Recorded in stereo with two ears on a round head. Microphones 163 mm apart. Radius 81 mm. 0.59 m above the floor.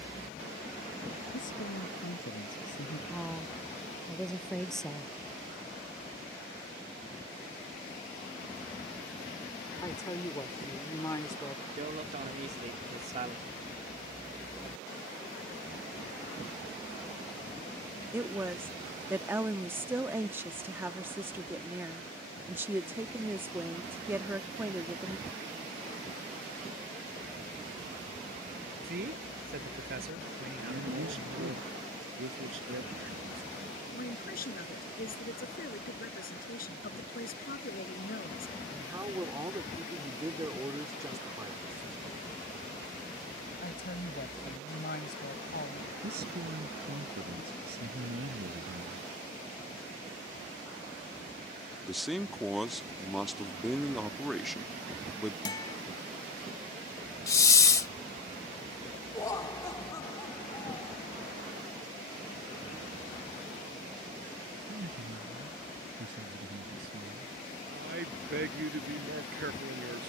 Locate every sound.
1.3 s a man speaking: 80° left; by 3.0 s 75° left (ahead or behind)
3.1 s a woman speaking: 5° left (ahead or behind)
9.8 s a woman speaking: 20° left (ahead or behind)
11.8 s a man speaking: 40° right (ahead or behind)
18.1 s a woman speaking: 15° right (ahead or behind)
28.8 s a man speaking: 55° right (ahead or behind)
30.6 s a man speaking: 85° right
33.9 s a woman speaking: 55° left (ahead or behind)
38.7 s a man speaking: 20° right (ahead or behind)
43.6 s a woman speaking: 55° left (ahead or behind)
46.0 s a man speaking: 60° right (ahead or behind)
51.8 s a man speaking: centre (ahead or behind)
55.5 s a guitar: 25° left (ahead or behind)
57.3 s a hiss: 20° left (ahead or behind)
59.1 s laughter: 20° left (ahead or behind)
64.7 s a man speaking: 60° right (ahead or behind)
67.7 s a man speaking: 60° right (ahead or behind)